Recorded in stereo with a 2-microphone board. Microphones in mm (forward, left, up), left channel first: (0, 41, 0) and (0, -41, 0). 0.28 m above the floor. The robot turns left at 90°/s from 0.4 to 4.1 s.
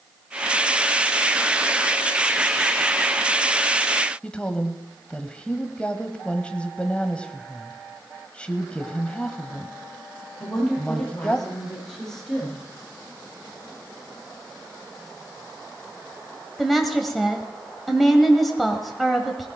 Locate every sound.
4.2 s a woman speaking: 15° left (ahead or behind), 1.2 m
10.4 s a woman speaking: 5° left (ahead or behind), 8 m
16.6 s a woman speaking: centre (ahead or behind), 1.5 m